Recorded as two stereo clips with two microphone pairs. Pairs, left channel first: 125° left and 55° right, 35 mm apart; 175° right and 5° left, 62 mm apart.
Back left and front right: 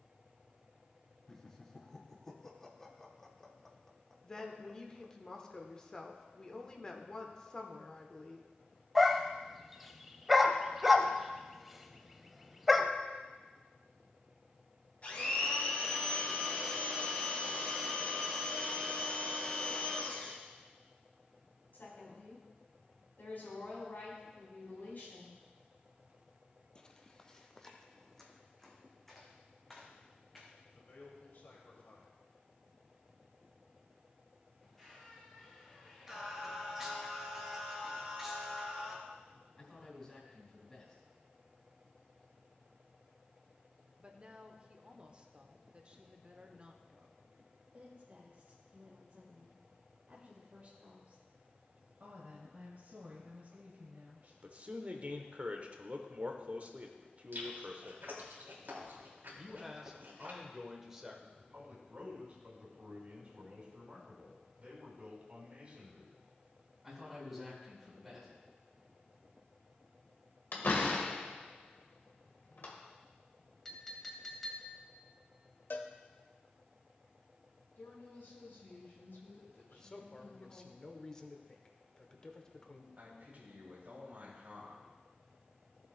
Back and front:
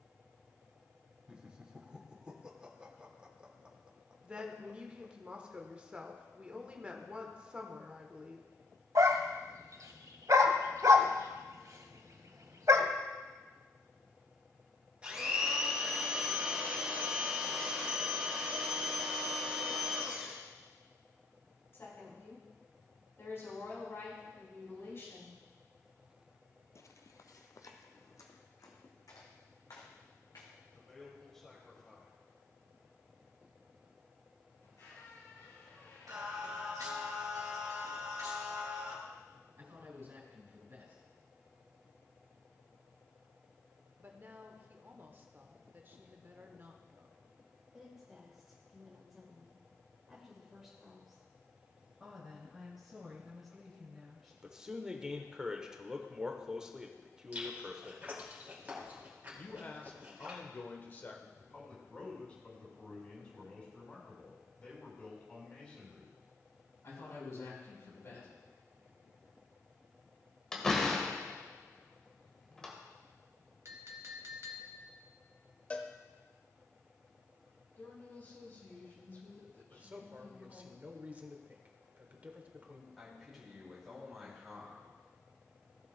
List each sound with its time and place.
1.3 s laughter: 65° left, 1.0 m
4.2 s a woman speaking: 70° left, 1.1 m
8.9 s a dog barking: 30° left, 0.7 m
15.0 s a blender: 75° left, 3 m
21.7 s a woman speaking: 145° left, 4 m
26.8 s footsteps: 175° right, 0.6 m; by 30.6 s 150° right, 3 m
30.7 s a man speaking: 105° left, 2 m
34.5 s a squeak: 155° right, 3.5 m
36.1 s singing: 25° left, 2.5 m
39.6 s a man speaking: 40° left, 3.5 m
44.0 s a woman speaking: 25° right, 0.9 m
47.7 s a woman speaking: 80° right, 1.4 m
52.0 s a woman speaking: 85° right, 1.7 m
54.4 s a man speaking: 75° right, 1.0 m
57.3 s chewing: 60° right, 3 m
59.4 s a man speaking: 130° right, 1.1 m
61.4 s a man speaking: 105° right, 3.5 m
66.8 s a man speaking: 140° right, 4.5 m
70.5 s a door slam: 110° left, 1.5 m
73.7 s a clink: 45° left, 1.4 m
75.7 s a cowbell: 120° left, 0.8 m
77.8 s a woman speaking: 135° left, 4 m
79.7 s a man speaking: 60° left, 1.0 m
83.0 s a man speaking: 85° right, 2.5 m